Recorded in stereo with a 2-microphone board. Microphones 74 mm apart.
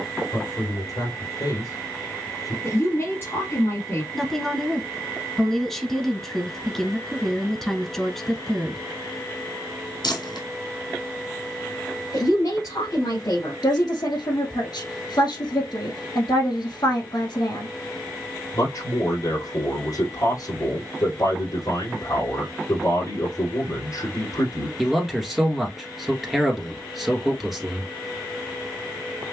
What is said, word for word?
But for the attractive face... She... You may talk in my faith. Nothing on earth. Only that she did, in truth, begin her career in the time of George the Third. You may talk in my favor. Josie descended from her perch, flushed with victory, and darted a defiant glance at Anne. Much more, therefore, was it possible that by the divine power, the body of the woman should be produced. He loved her so much, so terribly, so hopelessly.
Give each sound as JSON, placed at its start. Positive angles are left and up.
{"t": 0.3, "sound": "a man speaking", "side_deg": 55, "distance_m": 4.0}
{"t": 2.6, "sound": "a woman speaking", "side_deg": 30, "distance_m": 3.0}
{"t": 4.1, "sound": "a woman speaking", "side_deg": 5, "distance_m": 1.2}
{"t": 10.0, "sound": "crumpling", "side_deg": 75, "distance_m": 2.0}
{"t": 12.1, "sound": "a woman speaking", "side_deg": 55, "distance_m": 3.0}
{"t": 13.6, "sound": "a woman speaking", "side_deg": 75, "distance_m": 4.0}
{"t": 18.5, "sound": "a man speaking", "side_deg": 50, "distance_m": 3.0}
{"t": 24.8, "sound": "a man speaking", "side_deg": -5, "distance_m": 1.7}